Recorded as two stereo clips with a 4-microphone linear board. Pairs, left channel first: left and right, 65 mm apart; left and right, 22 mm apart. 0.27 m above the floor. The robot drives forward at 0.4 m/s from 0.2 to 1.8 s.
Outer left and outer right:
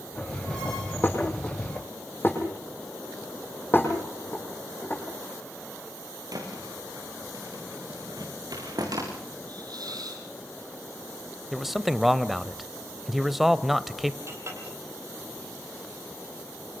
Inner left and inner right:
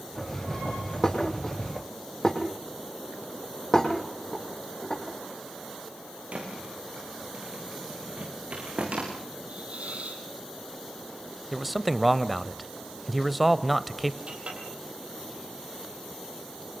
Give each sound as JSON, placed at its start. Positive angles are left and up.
{"t": 1.0, "sound": "dishes clattering", "side_deg": 30, "distance_m": 8.0}
{"t": 6.3, "sound": "a thud", "side_deg": -70, "distance_m": 7.5}
{"t": 9.5, "sound": "a hiss", "side_deg": -80, "distance_m": 9.5}
{"t": 11.5, "sound": "a man speaking", "side_deg": 0, "distance_m": 0.9}
{"t": 14.3, "sound": "a clink", "side_deg": -45, "distance_m": 5.5}